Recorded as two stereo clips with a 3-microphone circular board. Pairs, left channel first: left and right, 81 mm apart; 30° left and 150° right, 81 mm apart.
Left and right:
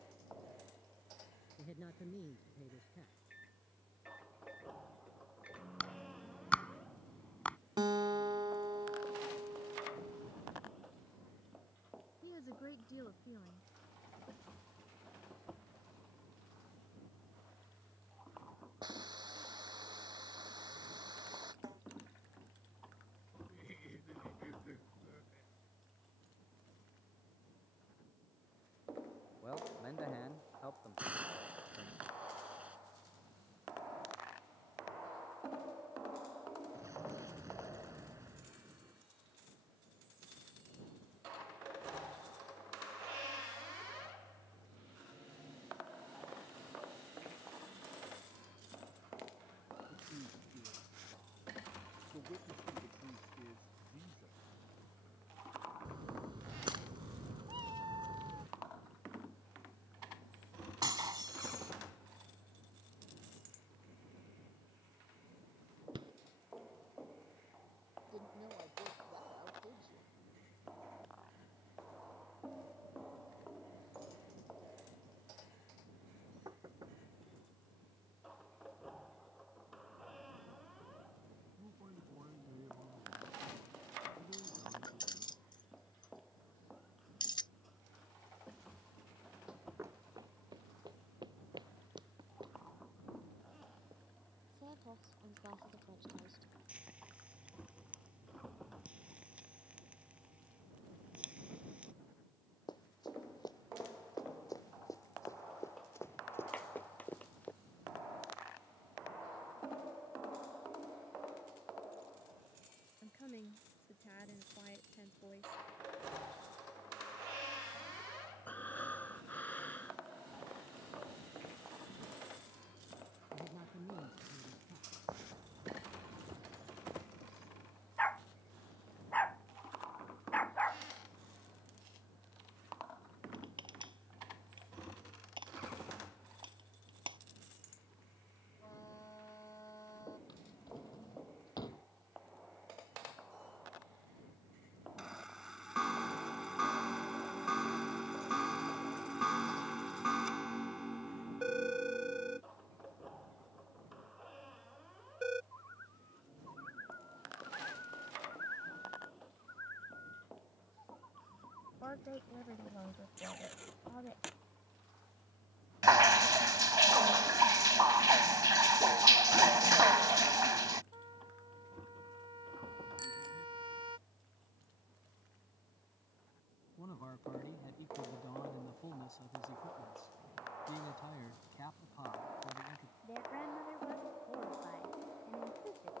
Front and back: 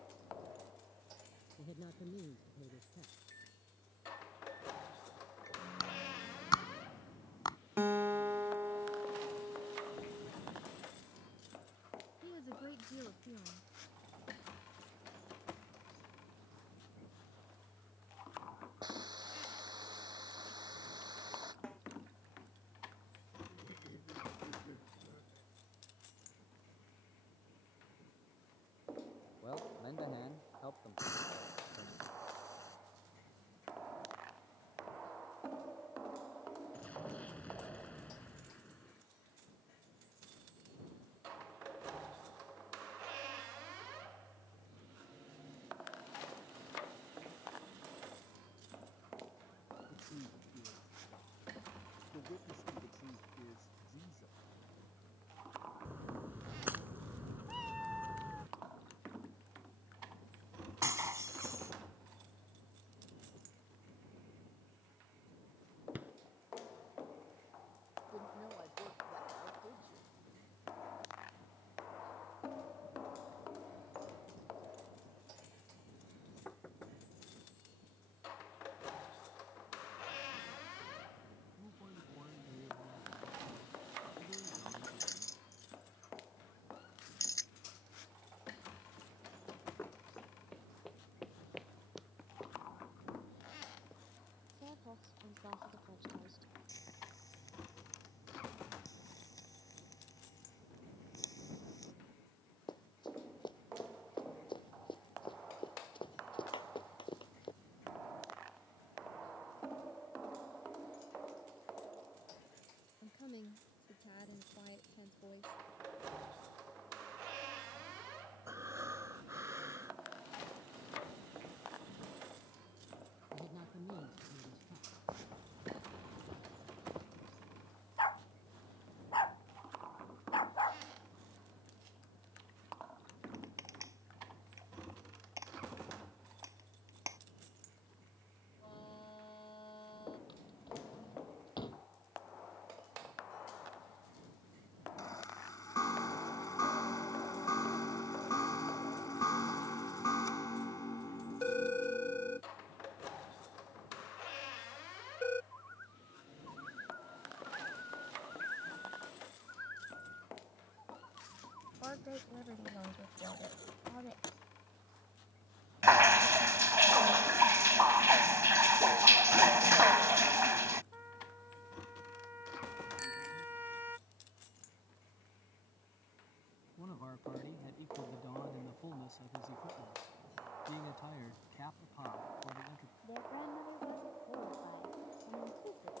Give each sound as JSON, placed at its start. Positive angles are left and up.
{"t": 1.6, "sound": "a man speaking", "azimuth_deg": 20}
{"t": 3.3, "sound": "a microwave", "azimuth_deg": -15}
{"t": 5.8, "sound": "a clap", "azimuth_deg": 20}
{"t": 7.8, "sound": "a guitar", "azimuth_deg": -90}
{"t": 12.2, "sound": "a woman speaking", "azimuth_deg": 55}
{"t": 18.8, "sound": "a hiss", "azimuth_deg": -120}
{"t": 21.6, "sound": "a snare drum", "azimuth_deg": -50}
{"t": 23.5, "sound": "laughter", "azimuth_deg": 10}
{"t": 29.4, "sound": "a man speaking", "azimuth_deg": 20}
{"t": 31.0, "sound": "a hiss", "azimuth_deg": -15}
{"t": 36.7, "sound": "an explosion", "azimuth_deg": -40}
{"t": 49.9, "sound": "a man speaking", "azimuth_deg": -15}
{"t": 55.9, "sound": "a splash", "azimuth_deg": -85}
{"t": 57.5, "sound": "a cat meowing", "azimuth_deg": -65}
{"t": 60.8, "sound": "breaking glass", "azimuth_deg": -105}
{"t": 65.9, "sound": "a rattle", "azimuth_deg": -80}
{"t": 68.1, "sound": "a woman speaking", "azimuth_deg": -80}
{"t": 76.5, "sound": "knocking", "azimuth_deg": -45}
{"t": 81.6, "sound": "a man speaking", "azimuth_deg": -75}
{"t": 84.3, "sound": "keys jangling", "azimuth_deg": 75}
{"t": 89.5, "sound": "running footsteps", "azimuth_deg": -10}
{"t": 94.5, "sound": "a woman speaking", "azimuth_deg": -120}
{"t": 96.7, "sound": "frying", "azimuth_deg": -15}
{"t": 102.7, "sound": "running footsteps", "azimuth_deg": 60}
{"t": 106.5, "sound": "a clap", "azimuth_deg": 20}
{"t": 113.0, "sound": "a woman speaking", "azimuth_deg": 30}
{"t": 118.5, "sound": "breathing", "azimuth_deg": 160}
{"t": 123.3, "sound": "a man speaking", "azimuth_deg": -130}
{"t": 125.1, "sound": "footsteps", "azimuth_deg": -130}
{"t": 128.0, "sound": "a dog barking", "azimuth_deg": 20}
{"t": 133.3, "sound": "crushing", "azimuth_deg": -100}
{"t": 138.6, "sound": "a violin", "azimuth_deg": 40}
{"t": 140.3, "sound": "a drawer", "azimuth_deg": 55}
{"t": 145.0, "sound": "a chime", "azimuth_deg": -5}
{"t": 151.4, "sound": "a phone ringing", "azimuth_deg": -15}
{"t": 155.5, "sound": "a bird", "azimuth_deg": 75}
{"t": 161.8, "sound": "a woman speaking", "azimuth_deg": 110}
{"t": 163.2, "sound": "tape being pulled", "azimuth_deg": 0}
{"t": 165.8, "sound": "dripping", "azimuth_deg": -105}
{"t": 170.9, "sound": "a trumpet", "azimuth_deg": -80}
{"t": 173.0, "sound": "a bicycle bell", "azimuth_deg": -70}
{"t": 176.8, "sound": "a man speaking", "azimuth_deg": 65}
{"t": 183.0, "sound": "a woman speaking", "azimuth_deg": 20}